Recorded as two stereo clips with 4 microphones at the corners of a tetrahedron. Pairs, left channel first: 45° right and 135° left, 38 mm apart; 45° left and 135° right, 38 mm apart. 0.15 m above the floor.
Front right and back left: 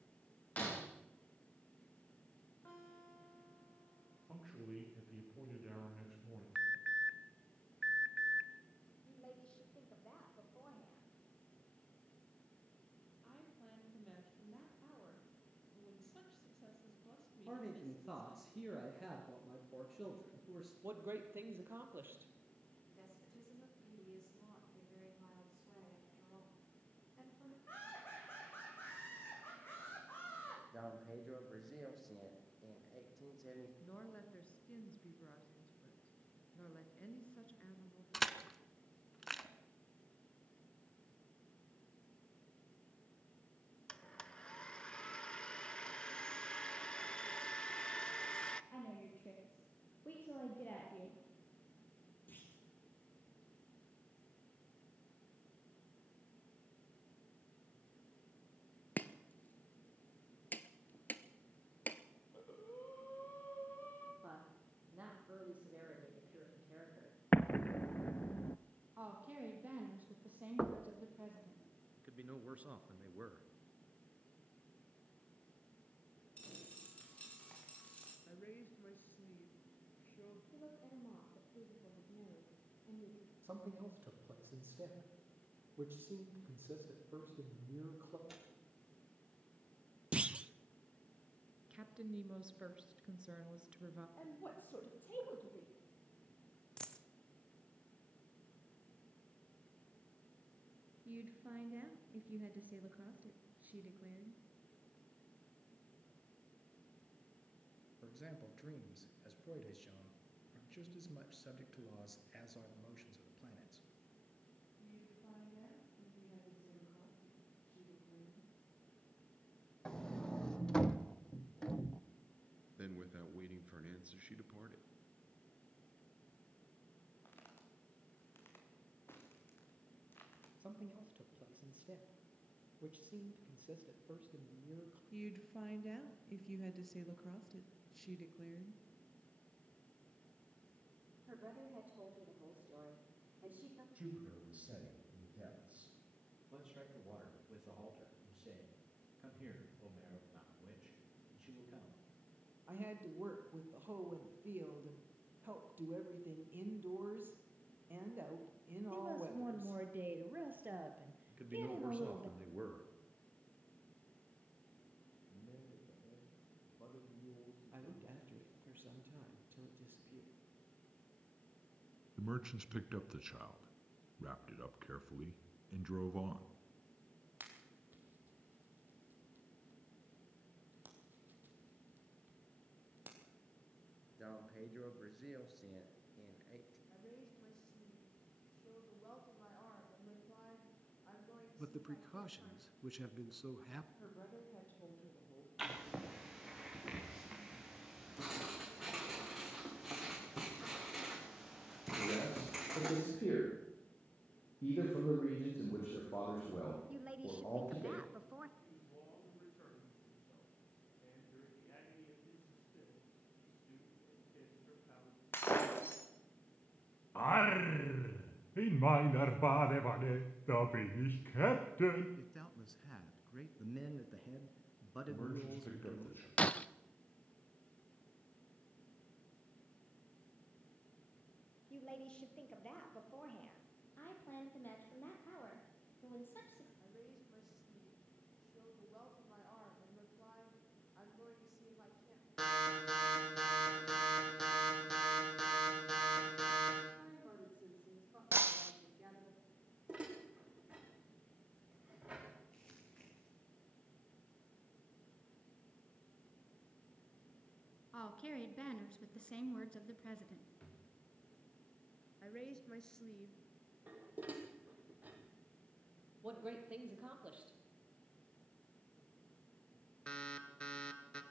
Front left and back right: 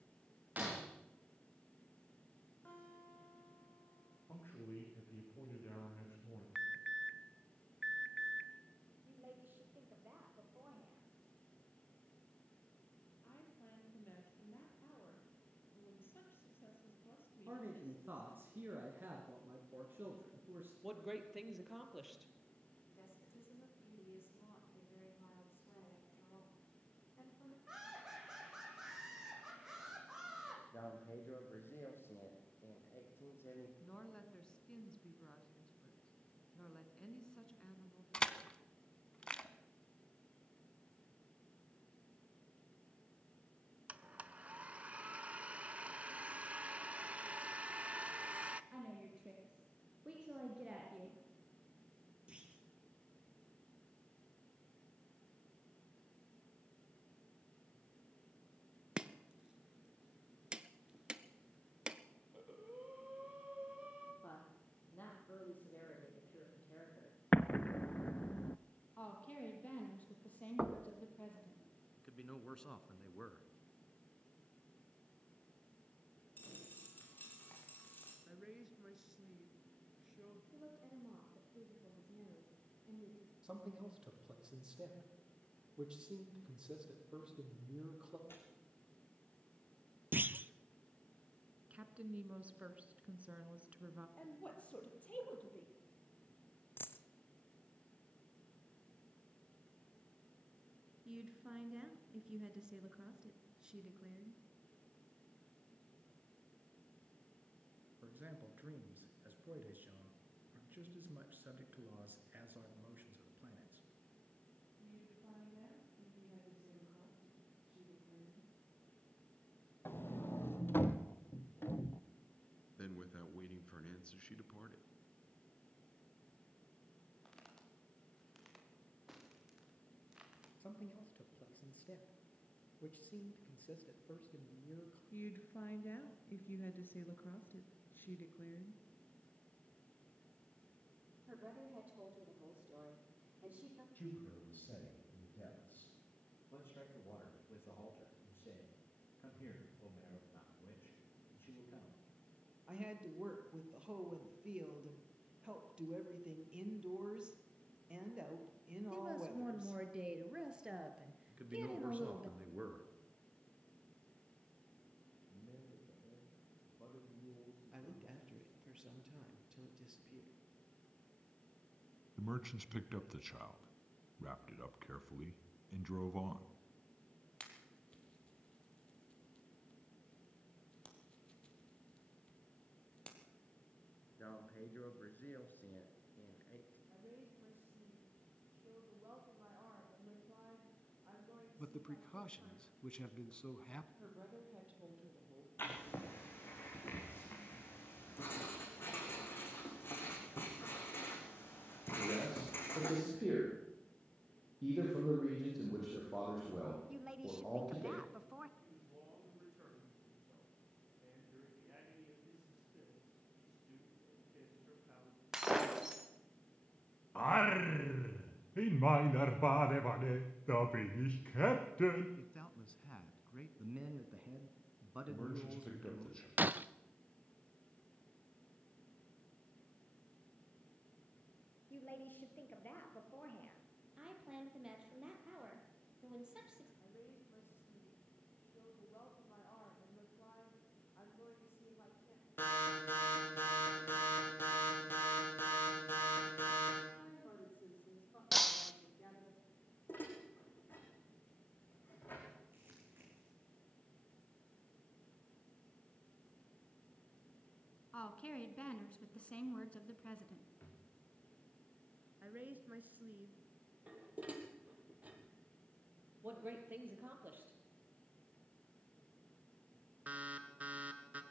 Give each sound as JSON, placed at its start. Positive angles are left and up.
{"t": 0.6, "sound": "breaking glass", "azimuth_deg": -85, "distance_m": 8.0}
{"t": 2.6, "sound": "a guitar", "azimuth_deg": -5, "distance_m": 9.0}
{"t": 4.3, "sound": "a man speaking", "azimuth_deg": 45, "distance_m": 9.5}
{"t": 6.5, "sound": "an alarm", "azimuth_deg": 170, "distance_m": 0.7}
{"t": 9.1, "sound": "a woman speaking", "azimuth_deg": -105, "distance_m": 4.5}
{"t": 13.2, "sound": "a woman speaking", "azimuth_deg": 35, "distance_m": 4.5}
{"t": 17.5, "sound": "a man speaking", "azimuth_deg": -130, "distance_m": 3.0}
{"t": 20.8, "sound": "a woman speaking", "azimuth_deg": 140, "distance_m": 3.0}
{"t": 22.9, "sound": "a woman speaking", "azimuth_deg": 30, "distance_m": 9.5}
{"t": 27.7, "sound": "laughter", "azimuth_deg": -60, "distance_m": 8.5}
{"t": 30.7, "sound": "a man speaking", "azimuth_deg": 45, "distance_m": 5.0}
{"t": 33.8, "sound": "a woman speaking", "azimuth_deg": -10, "distance_m": 2.0}
{"t": 38.1, "sound": "crushing", "azimuth_deg": 30, "distance_m": 1.0}
{"t": 43.9, "sound": "a blender", "azimuth_deg": -100, "distance_m": 0.7}
{"t": 48.7, "sound": "a woman speaking", "azimuth_deg": -75, "distance_m": 3.5}
{"t": 52.3, "sound": "a clunk", "azimuth_deg": -75, "distance_m": 3.5}
{"t": 59.0, "sound": "chopping", "azimuth_deg": -70, "distance_m": 0.9}
{"t": 62.3, "sound": "breathing", "azimuth_deg": -75, "distance_m": 3.0}
{"t": 64.2, "sound": "a woman speaking", "azimuth_deg": 85, "distance_m": 5.0}
{"t": 67.3, "sound": "an explosion", "azimuth_deg": -5, "distance_m": 0.6}
{"t": 69.0, "sound": "a woman speaking", "azimuth_deg": 95, "distance_m": 5.5}
{"t": 70.6, "sound": "knocking", "azimuth_deg": -110, "distance_m": 1.3}
{"t": 72.0, "sound": "a man speaking", "azimuth_deg": 110, "distance_m": 1.4}
{"t": 76.4, "sound": "a dropped coin", "azimuth_deg": 10, "distance_m": 6.5}
{"t": 78.3, "sound": "a woman speaking", "azimuth_deg": -60, "distance_m": 2.5}
{"t": 80.5, "sound": "a woman speaking", "azimuth_deg": -60, "distance_m": 3.0}
{"t": 83.4, "sound": "a man speaking", "azimuth_deg": 160, "distance_m": 6.0}
{"t": 88.3, "sound": "tearing paper", "azimuth_deg": 55, "distance_m": 6.0}
{"t": 90.1, "sound": "a clunk", "azimuth_deg": -165, "distance_m": 0.6}
{"t": 91.7, "sound": "a woman speaking", "azimuth_deg": -170, "distance_m": 2.0}
{"t": 94.2, "sound": "a woman speaking", "azimuth_deg": -5, "distance_m": 4.5}
{"t": 96.8, "sound": "a dropped coin", "azimuth_deg": 25, "distance_m": 0.9}
{"t": 101.0, "sound": "a woman speaking", "azimuth_deg": 165, "distance_m": 2.5}
{"t": 108.0, "sound": "a man speaking", "azimuth_deg": -125, "distance_m": 3.0}
{"t": 114.8, "sound": "a woman speaking", "azimuth_deg": -85, "distance_m": 9.0}
{"t": 119.8, "sound": "a sliding door", "azimuth_deg": 25, "distance_m": 0.9}
{"t": 122.8, "sound": "a man speaking", "azimuth_deg": 95, "distance_m": 1.5}
{"t": 127.2, "sound": "footsteps", "azimuth_deg": -25, "distance_m": 5.0}
{"t": 130.6, "sound": "a man speaking", "azimuth_deg": 90, "distance_m": 3.0}
{"t": 135.1, "sound": "a woman speaking", "azimuth_deg": 40, "distance_m": 2.0}
{"t": 141.3, "sound": "a woman speaking", "azimuth_deg": 180, "distance_m": 6.0}
{"t": 143.9, "sound": "a man speaking", "azimuth_deg": 85, "distance_m": 7.0}
{"t": 146.5, "sound": "a man speaking", "azimuth_deg": 60, "distance_m": 8.5}
{"t": 152.7, "sound": "a woman speaking", "azimuth_deg": 165, "distance_m": 3.0}
{"t": 158.9, "sound": "a woman speaking", "azimuth_deg": 165, "distance_m": 3.0}
{"t": 161.3, "sound": "a man speaking", "azimuth_deg": -175, "distance_m": 2.5}
{"t": 165.3, "sound": "a man speaking", "azimuth_deg": -20, "distance_m": 3.0}
{"t": 167.7, "sound": "a man speaking", "azimuth_deg": 155, "distance_m": 4.0}
{"t": 172.2, "sound": "a man speaking", "azimuth_deg": 155, "distance_m": 1.0}
{"t": 177.4, "sound": "a pop", "azimuth_deg": 105, "distance_m": 3.0}
{"t": 184.2, "sound": "a man speaking", "azimuth_deg": 50, "distance_m": 2.5}
{"t": 186.9, "sound": "a woman speaking", "azimuth_deg": -115, "distance_m": 6.5}
{"t": 191.6, "sound": "a man speaking", "azimuth_deg": 60, "distance_m": 1.1}
{"t": 194.0, "sound": "a woman speaking", "azimuth_deg": -80, "distance_m": 5.0}
{"t": 195.6, "sound": "writing", "azimuth_deg": 50, "distance_m": 6.0}
{"t": 202.0, "sound": "a man speaking", "azimuth_deg": -45, "distance_m": 6.5}
{"t": 206.9, "sound": "a woman speaking", "azimuth_deg": 170, "distance_m": 1.3}
{"t": 208.6, "sound": "a man speaking", "azimuth_deg": -65, "distance_m": 9.5}
{"t": 215.3, "sound": "breaking glass", "azimuth_deg": -60, "distance_m": 3.0}
{"t": 217.2, "sound": "singing", "azimuth_deg": -15, "distance_m": 2.0}
{"t": 222.2, "sound": "a man speaking", "azimuth_deg": 25, "distance_m": 1.2}
{"t": 223.6, "sound": "a man speaking", "azimuth_deg": -130, "distance_m": 1.3}
{"t": 225.1, "sound": "a man speaking", "azimuth_deg": -20, "distance_m": 6.5}
{"t": 226.4, "sound": "breaking glass", "azimuth_deg": -100, "distance_m": 0.8}
{"t": 231.7, "sound": "a woman speaking", "azimuth_deg": 15, "distance_m": 3.5}
{"t": 234.0, "sound": "a woman speaking", "azimuth_deg": -70, "distance_m": 5.0}
{"t": 236.8, "sound": "a woman speaking", "azimuth_deg": 55, "distance_m": 5.0}
{"t": 242.4, "sound": "an alarm", "azimuth_deg": 35, "distance_m": 8.0}
{"t": 247.0, "sound": "a woman speaking", "azimuth_deg": 80, "distance_m": 6.5}
{"t": 248.3, "sound": "breaking glass", "azimuth_deg": 130, "distance_m": 1.1}
{"t": 249.9, "sound": "dishes clattering", "azimuth_deg": 75, "distance_m": 7.0}
{"t": 252.5, "sound": "crumpling", "azimuth_deg": -100, "distance_m": 5.0}
{"t": 257.9, "sound": "a woman speaking", "azimuth_deg": 5, "distance_m": 1.9}
{"t": 260.6, "sound": "a drawer", "azimuth_deg": 15, "distance_m": 5.0}
{"t": 262.2, "sound": "a woman speaking", "azimuth_deg": -110, "distance_m": 1.6}
{"t": 263.9, "sound": "dishes clattering", "azimuth_deg": 180, "distance_m": 3.5}
{"t": 266.2, "sound": "a woman speaking", "azimuth_deg": -165, "distance_m": 4.5}
{"t": 270.1, "sound": "an alarm", "azimuth_deg": -100, "distance_m": 1.9}